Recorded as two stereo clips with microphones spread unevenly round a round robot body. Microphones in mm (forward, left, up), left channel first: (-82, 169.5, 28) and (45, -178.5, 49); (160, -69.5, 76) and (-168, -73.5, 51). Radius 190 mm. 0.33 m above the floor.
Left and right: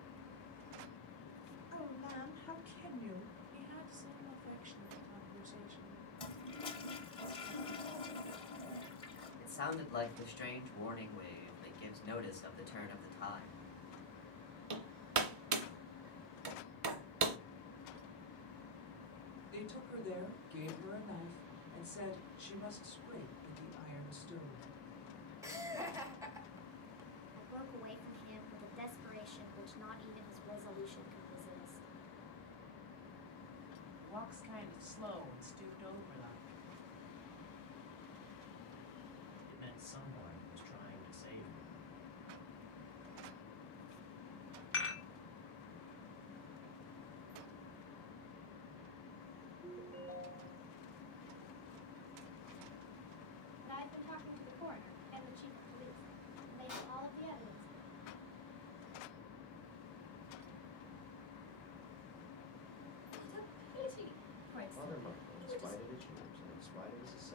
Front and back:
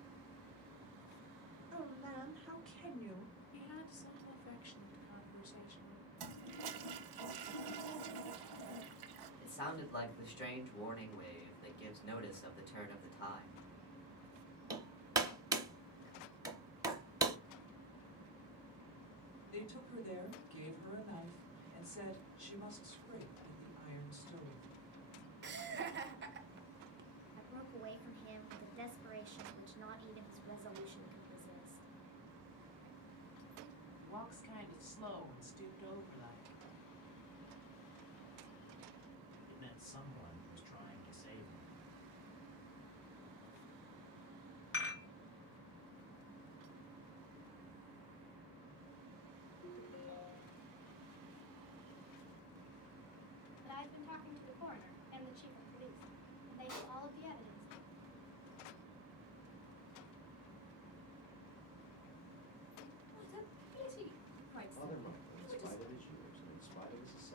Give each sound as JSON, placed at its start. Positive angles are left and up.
{"t": 1.7, "sound": "a woman speaking", "azimuth_deg": 110, "distance_m": 1.7}
{"t": 3.5, "sound": "a woman speaking", "azimuth_deg": -10, "distance_m": 1.0}
{"t": 6.2, "sound": "a toilet flushing", "azimuth_deg": -175, "distance_m": 0.8}
{"t": 9.4, "sound": "a man speaking", "azimuth_deg": 55, "distance_m": 2.0}
{"t": 14.7, "sound": "hammering", "azimuth_deg": -100, "distance_m": 0.9}
{"t": 19.5, "sound": "a woman speaking", "azimuth_deg": 50, "distance_m": 3.0}
{"t": 25.4, "sound": "laughter", "azimuth_deg": -150, "distance_m": 1.0}
{"t": 27.4, "sound": "a woman speaking", "azimuth_deg": -165, "distance_m": 1.3}
{"t": 34.0, "sound": "a woman speaking", "azimuth_deg": 20, "distance_m": 2.0}
{"t": 39.5, "sound": "a man speaking", "azimuth_deg": 45, "distance_m": 3.0}
{"t": 44.7, "sound": "dishes clattering", "azimuth_deg": 55, "distance_m": 1.3}
{"t": 49.6, "sound": "a ringtone", "azimuth_deg": -5, "distance_m": 1.1}
{"t": 53.6, "sound": "a woman speaking", "azimuth_deg": 25, "distance_m": 2.5}
{"t": 56.7, "sound": "a pop", "azimuth_deg": 20, "distance_m": 2.5}
{"t": 63.1, "sound": "a woman speaking", "azimuth_deg": 45, "distance_m": 2.5}
{"t": 64.8, "sound": "a man speaking", "azimuth_deg": 35, "distance_m": 0.9}